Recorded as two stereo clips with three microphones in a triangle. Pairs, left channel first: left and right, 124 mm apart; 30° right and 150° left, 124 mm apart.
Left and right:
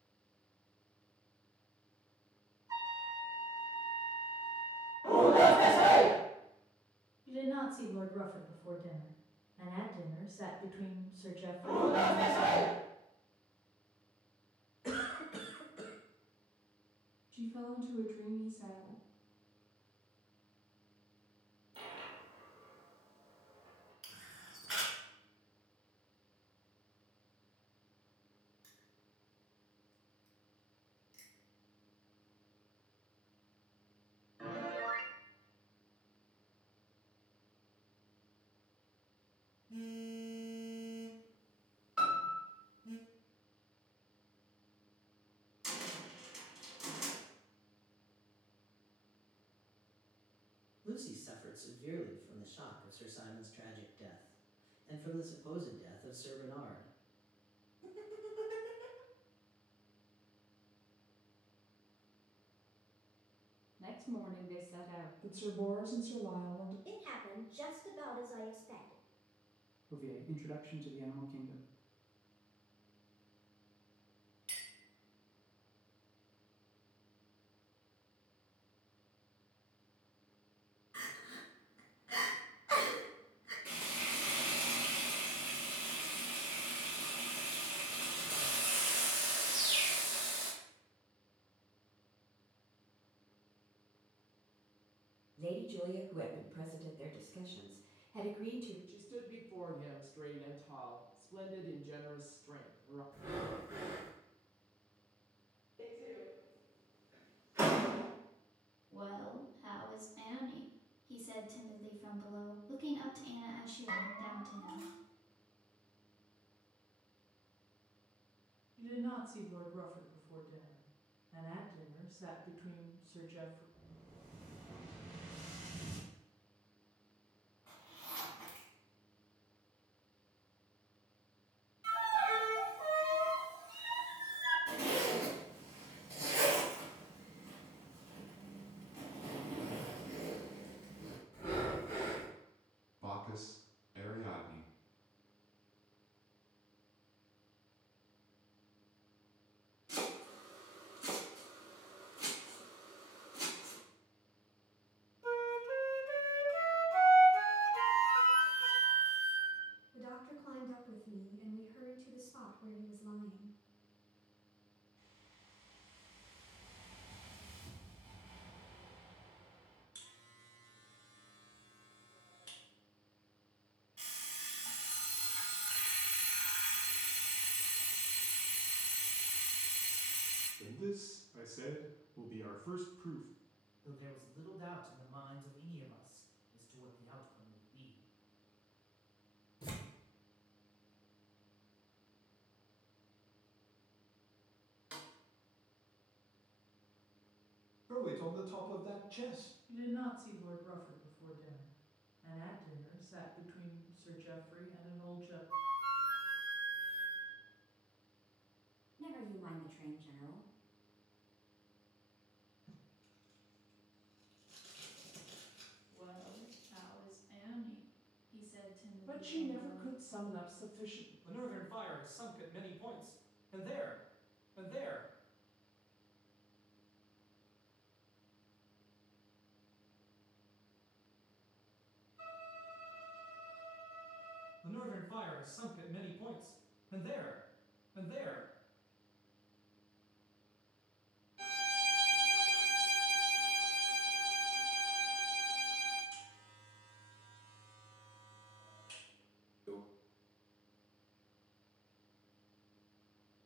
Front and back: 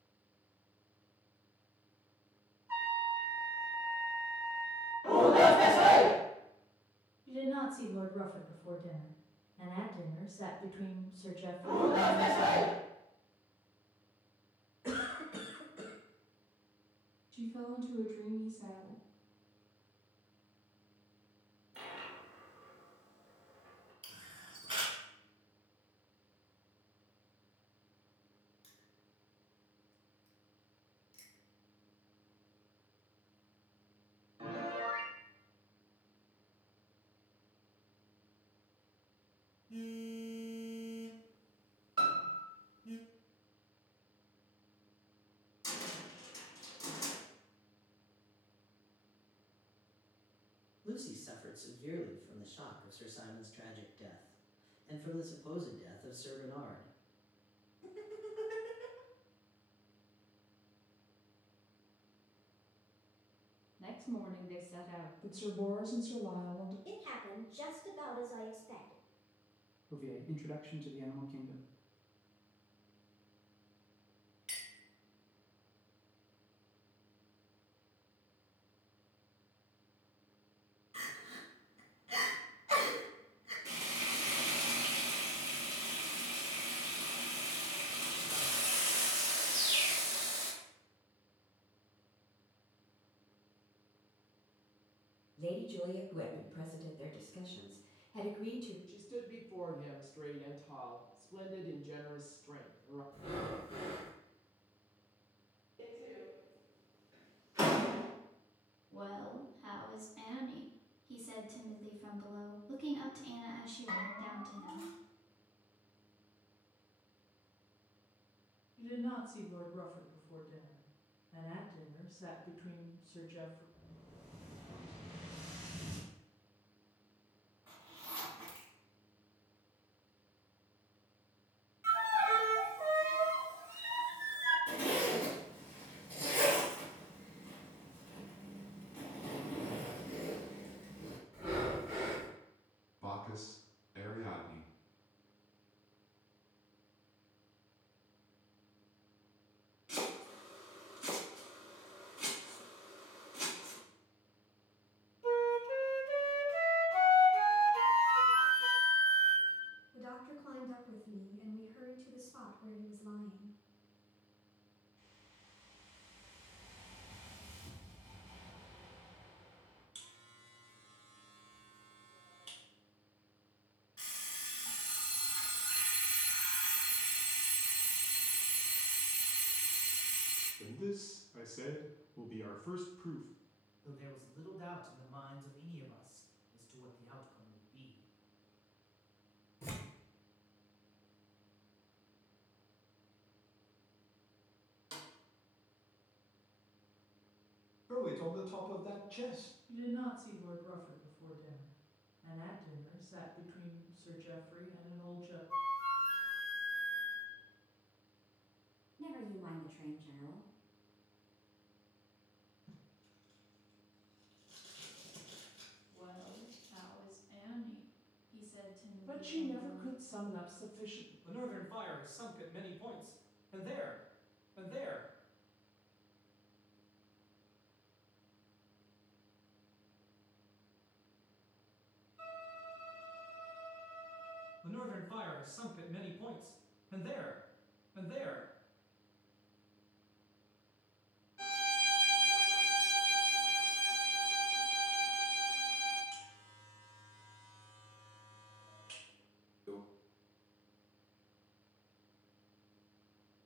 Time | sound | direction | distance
2.7 | a trumpet | 140° right | 0.7 m
5.0 | a shout | 70° left | 1.0 m
7.3 | a woman speaking | 25° right | 1.5 m
11.6 | a shout | 165° left | 1.8 m
14.8 | a cough | straight behind | 1.0 m
17.3 | a woman speaking | 165° right | 1.6 m
21.7 | a dropped coin | 125° right | 1.3 m
24.0 | a camera shutter | 175° right | 1.0 m
28.6 | crushing | 30° right | 1.6 m
34.4 | a piano | straight behind | 0.6 m
39.7 | a phone buzzing | 35° right | 1.3 m
42.0 | a piano | 175° right | 1.3 m
45.6 | a cupboard door | 10° right | 0.6 m
50.8 | a man speaking | 145° right | 1.7 m
57.8 | laughter | 120° right | 1.7 m
63.8 | a woman speaking | 105° right | 1.2 m
65.2 | a woman speaking | 130° right | 1.1 m
66.8 | a woman speaking | 160° right | 1.3 m
69.9 | a man speaking | 105° right | 1.1 m
74.5 | a clink | 125° right | 1.3 m
80.9 | crying | 160° left | 0.9 m
83.7 | frying | 160° right | 1.1 m
89.5 | a bird | 60° right | 1.5 m
95.4 | a woman speaking | 30° right | 1.9 m
98.9 | a woman speaking | 105° right | 1.4 m
103.1 | breathing | 35° right | 1.5 m
105.8 | a door slam | 150° right | 1.1 m
108.9 | a woman speaking | 125° right | 2.0 m
113.9 | a bell | 65° right | 1.8 m
118.8 | a woman speaking | 40° right | 1.9 m
123.7 | an explosion | 150° right | 1.4 m
127.7 | a zipper | 130° left | 1.6 m
131.8 | a violin | 145° right | 0.6 m
134.7 | a zipper | 80° right | 1.4 m
141.3 | breathing | 85° left | 1.4 m
143.0 | a man speaking | 100° right | 1.9 m
149.9 | chopping | 130° right | 1.2 m
155.2 | a flute | 30° right | 0.6 m
157.7 | a flute | 170° right | 1.8 m
159.9 | a woman speaking | 80° left | 1.7 m
165.0 | a whoosh | 150° right | 1.8 m
169.9 | a buzzer | 145° left | 0.6 m
174.0 | an alarm clock | 75° right | 1.0 m
180.6 | a man speaking | 105° right | 1.1 m
183.8 | a man speaking | 120° right | 1.5 m
189.6 | tearing paper | 40° left | 0.7 m
194.9 | a snare drum | 170° right | 0.6 m
197.9 | a man speaking | 110° right | 1.6 m
199.7 | a woman speaking | 165° right | 1.4 m
205.5 | a flute | 130° right | 1.3 m
209.0 | a woman speaking | 135° left | 1.1 m
212.7 | tape being pulled | 175° left | 1.6 m
215.9 | a woman speaking | 175° left | 1.7 m
219.1 | a woman speaking | 160° right | 1.1 m
221.2 | a man speaking | 25° left | 1.1 m
232.2 | a violin | 140° right | 1.2 m
234.6 | a man speaking | 75° left | 1.5 m
241.4 | a violin | 85° right | 1.2 m
246.1 | a buzzer | 110° right | 1.9 m
249.7 | a microwave | 150° right | 1.1 m